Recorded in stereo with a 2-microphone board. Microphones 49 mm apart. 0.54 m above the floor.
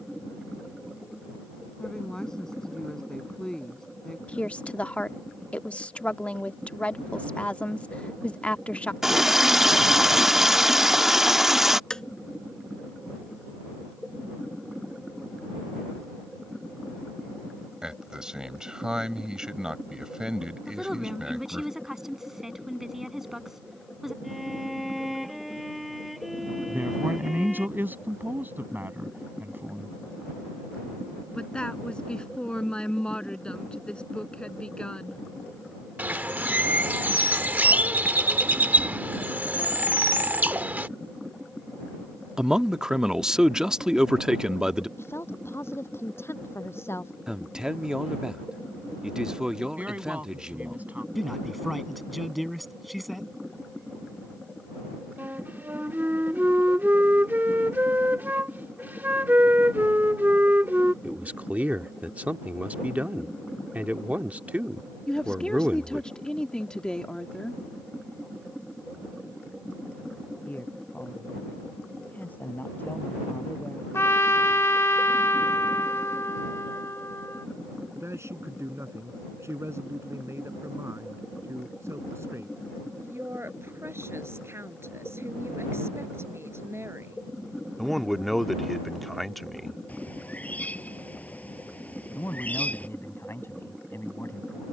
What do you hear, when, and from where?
1.8 s a woman speaking: 15° left (ahead or behind)
4.3 s a woman speaking: 30° left (ahead or behind)
9.0 s a running tap: 5° right (ahead or behind)
11.9 s tapping: 15° left (ahead or behind)
17.8 s a man speaking: 15° right (ahead or behind)
20.7 s a woman speaking: 5° right (ahead or behind)
24.2 s a violin: 5° right (ahead or behind)
26.7 s a man speaking: 45° right (ahead or behind)
31.3 s a woman speaking: 20° left (ahead or behind)
36.0 s a bird: 40° right (ahead or behind)
42.4 s a man speaking: 15° right (ahead or behind)
45.0 s a woman speaking: 60° left (ahead or behind)
47.3 s a man speaking: 15° right (ahead or behind)
49.8 s a woman speaking: 35° right (ahead or behind)
51.1 s a man speaking: centre (ahead or behind)
55.2 s a flute: 45° right (ahead or behind)
61.0 s a man speaking: 30° right (ahead or behind)
65.1 s a woman speaking: 20° left (ahead or behind)
70.5 s a man speaking: 40° left (ahead or behind)
73.9 s a trumpet: 75° left (ahead or behind)
78.0 s a man speaking: 80° right
83.0 s a woman speaking: 65° right (ahead or behind)
87.8 s a man speaking: centre (ahead or behind)
89.9 s a bird: 35° left (ahead or behind)
92.2 s a man speaking: 60° left (ahead or behind)